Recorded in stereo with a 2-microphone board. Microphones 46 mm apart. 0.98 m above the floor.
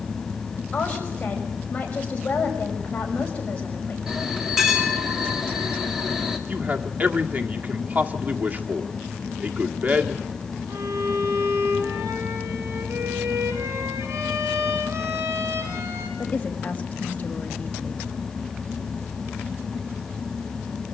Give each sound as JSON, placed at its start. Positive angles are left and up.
{"t": 0.7, "sound": "a woman speaking", "side_deg": 25, "distance_m": 5.5}
{"t": 4.1, "sound": "a bell", "side_deg": -5, "distance_m": 2.0}
{"t": 6.5, "sound": "a man speaking", "side_deg": -35, "distance_m": 1.8}
{"t": 10.7, "sound": "a violin", "side_deg": -65, "distance_m": 6.0}
{"t": 16.2, "sound": "a woman speaking", "side_deg": 30, "distance_m": 2.0}